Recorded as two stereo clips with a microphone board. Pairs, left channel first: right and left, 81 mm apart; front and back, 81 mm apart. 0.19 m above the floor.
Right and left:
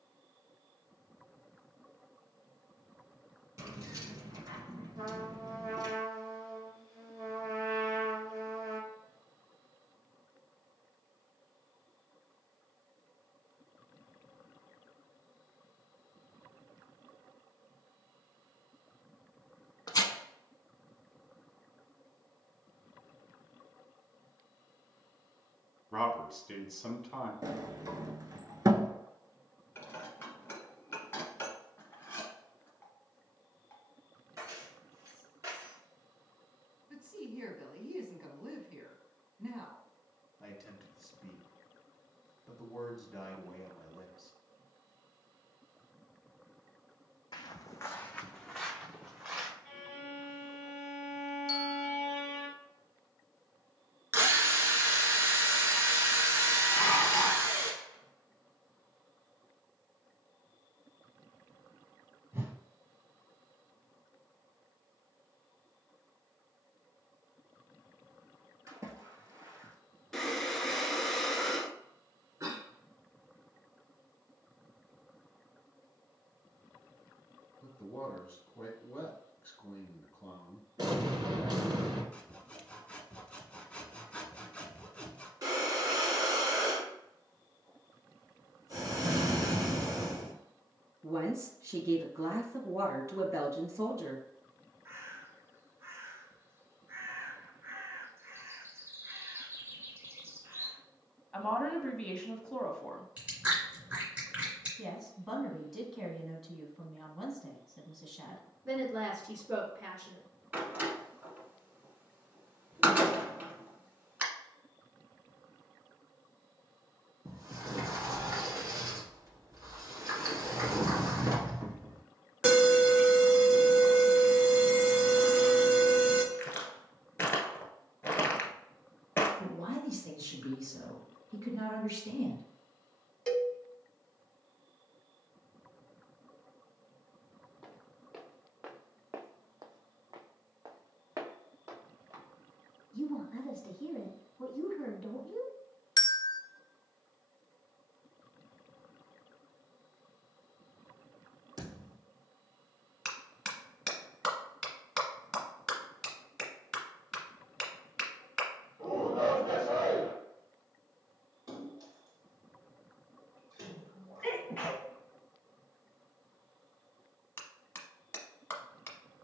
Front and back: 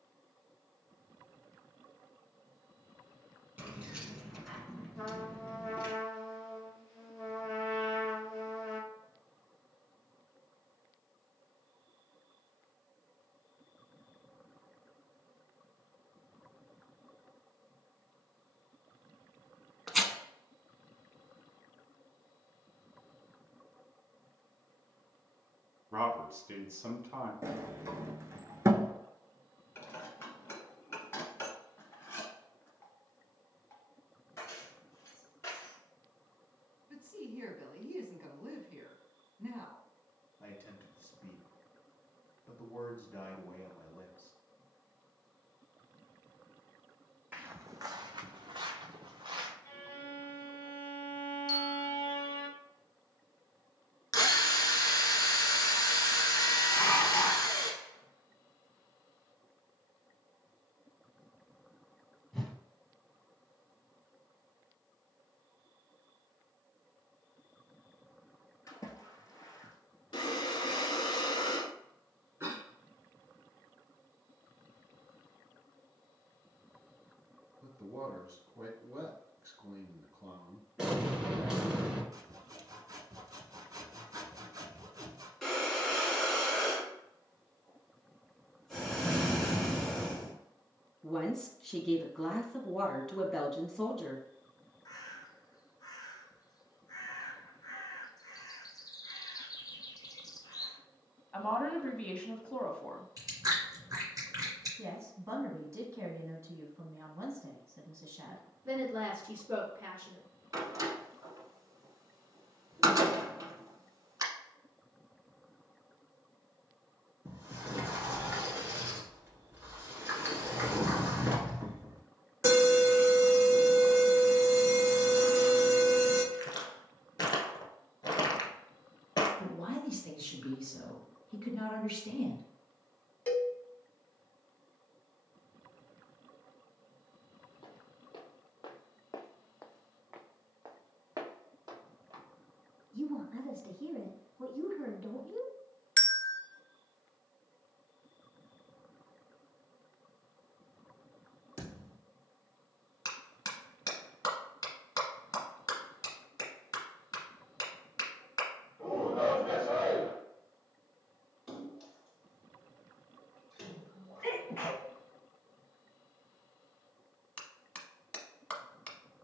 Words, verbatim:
Robert stayed some time. But see here, Billy, he isn't going to live here. Now. I attempted to speak, but the words died away on my lips. But the water's quite wet, exclaimed the clown. Once she gave a glass of water to a Belgian soldier. A modern abbreviation of chloroform. Yes, Bungarby did carry a note to you for me on Wednesday, said Missus Shadd. Then at last he spoke, passionate. But why these things should be so, he could not understand. You want others to hear it, what you heard, don't you?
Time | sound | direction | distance
3.6 | keys jangling | 120° left | 1.0 m
5.0 | a trumpet | 90° left | 2.5 m
19.9 | tearing paper | 90° right | 0.5 m
25.9 | a man speaking | 175° right | 1.1 m
27.4 | a sliding door | 130° left | 0.5 m
29.8 | dishes clattering | 40° right | 1.2 m
34.4 | keys jangling | 50° left | 1.6 m
36.9 | a woman speaking | 145° left | 1.0 m
40.4 | a man speaking | 5° right | 1.3 m
47.3 | footsteps | 110° right | 0.6 m
49.6 | a violin | 20° left | 1.1 m
51.5 | a bell | straight ahead | 1.6 m
54.1 | a drill | 35° left | 1.0 m
56.7 | dishes clattering | 45° right | 1.0 m
62.3 | a whoosh | 80° left | 0.9 m
68.7 | a splash | 45° left | 1.2 m
70.1 | breathing | 5° right | 0.5 m
72.4 | a cough | 130° left | 1.8 m
77.6 | a man speaking | 145° right | 1.3 m
80.8 | an explosion | 100° left | 1.9 m
82.1 | sawing | 160° right | 0.8 m
85.4 | breathing | 85° left | 2 m
91.0 | a woman speaking | 80° left | 1.4 m
94.8 | a bird | 35° left | 0.9 m
101.3 | a woman speaking | 35° right | 1.0 m
103.2 | chewing | 155° left | 2 m
104.8 | a woman speaking | straight behind | 1.7 m
108.7 | a woman speaking | 125° left | 1.8 m
110.5 | a door slam | 155° left | 1.1 m
117.2 | a sliding door | 120° left | 1.5 m
122.4 | an alarm | 160° left | 0.9 m
126.3 | a crack | 25° right | 1.0 m
129.4 | a man speaking | 75° left | 2.5 m
133.3 | a cowbell | 25° right | 0.6 m
137.6 | footsteps | straight ahead | 1.5 m
142.9 | a woman speaking | 150° right | 1.8 m
146.0 | a bell | 75° right | 0.7 m
151.6 | a thud | 125° left | 1.6 m
153.1 | a clap | 5° right | 1.5 m
158.8 | a shout | 85° left | 2.5 m
161.5 | a splash | 90° left | 2.5 m
164.2 | a sneeze | 30° right | 1.4 m
167.4 | a clap | 60° right | 0.9 m